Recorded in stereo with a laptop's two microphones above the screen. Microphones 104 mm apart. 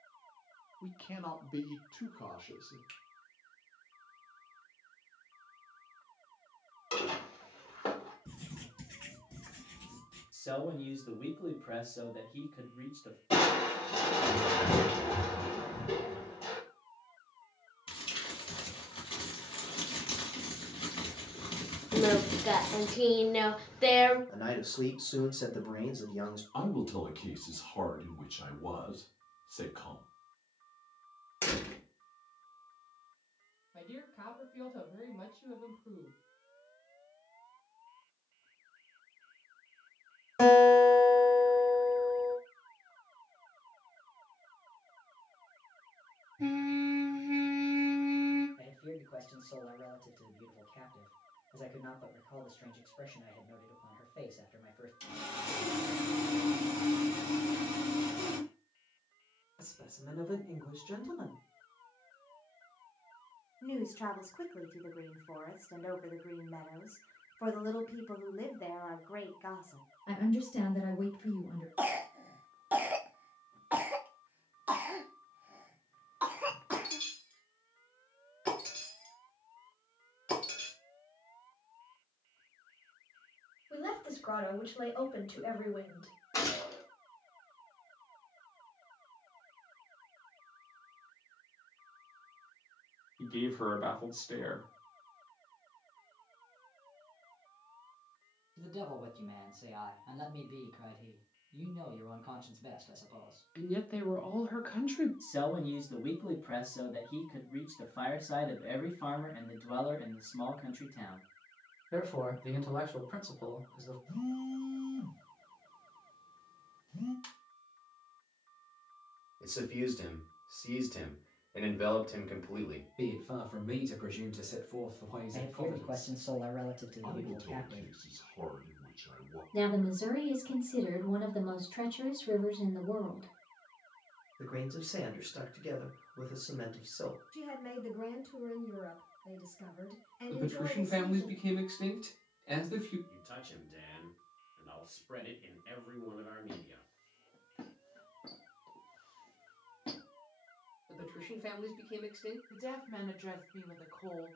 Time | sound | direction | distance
0.8 | a man speaking | 5° left (ahead or behind) | 0.6 m
2.9 | a finger snap | 5° right (ahead or behind) | 0.7 m
6.9 | dishes clattering | 75° left (ahead or behind) | 1.3 m
8.2 | writing | 55° left (ahead or behind) | 1.5 m
10.3 | a man speaking | 25° left (ahead or behind) | 1.2 m
13.3 | crushing | 80° left | 1.4 m
17.9 | crumpling | 65° left (ahead or behind) | 1.5 m
21.9 | singing | 5° left (ahead or behind) | 0.7 m
24.3 | a man speaking | 45° left (ahead or behind) | 0.6 m
26.5 | a man speaking | 75° left (ahead or behind) | 1.1 m
31.4 | a door slam | 20° left (ahead or behind) | 0.5 m
33.7 | a woman speaking | 15° left (ahead or behind) | 1.4 m
40.4 | a guitar | 25° left (ahead or behind) | 1.4 m
46.4 | a trumpet | 35° right (ahead or behind) | 0.9 m
48.6 | a man speaking | 60° left (ahead or behind) | 1.5 m
55.0 | sawing | 70° left (ahead or behind) | 1.5 m
59.6 | a woman speaking | 55° left (ahead or behind) | 1.5 m
63.6 | a woman speaking | 25° left (ahead or behind) | 0.6 m
70.1 | a woman speaking | 70° left (ahead or behind) | 1.0 m
71.8 | a cough | 20° right (ahead or behind) | 0.5 m
76.7 | breaking glass | 10° left (ahead or behind) | 1.2 m
83.7 | a woman speaking | 65° left (ahead or behind) | 1.4 m
86.3 | a gunshot | 30° left (ahead or behind) | 1.0 m
93.2 | a man speaking | 50° left (ahead or behind) | 1.5 m
98.6 | a man speaking | 45° right (ahead or behind) | 0.9 m
103.5 | a woman speaking | 15° left (ahead or behind) | 0.7 m
105.2 | a man speaking | 20° left (ahead or behind) | 1.5 m
111.9 | a man speaking | 15° left (ahead or behind) | 1.2 m
114.1 | a phone buzzing | 45° left (ahead or behind) | 0.7 m
117.2 | a ringtone | 65° left (ahead or behind) | 1.4 m
119.4 | a man speaking | 30° left (ahead or behind) | 1.2 m
123.0 | a man speaking | 10° left (ahead or behind) | 1.2 m
125.3 | a man speaking | 10° right (ahead or behind) | 0.8 m
127.0 | a man speaking | 50° right (ahead or behind) | 0.9 m
129.5 | a woman speaking | 60° left (ahead or behind) | 1.6 m
134.4 | a man speaking | 10° left (ahead or behind) | 0.8 m
137.3 | a woman speaking | 20° left (ahead or behind) | 1.4 m
140.3 | a man speaking | 55° left (ahead or behind) | 1.5 m
143.1 | a man speaking | 15° left (ahead or behind) | 0.8 m
146.5 | a squeak | 65° left (ahead or behind) | 0.8 m
150.9 | a man speaking | 10° left (ahead or behind) | 1.0 m
152.5 | a woman speaking | 35° left (ahead or behind) | 0.7 m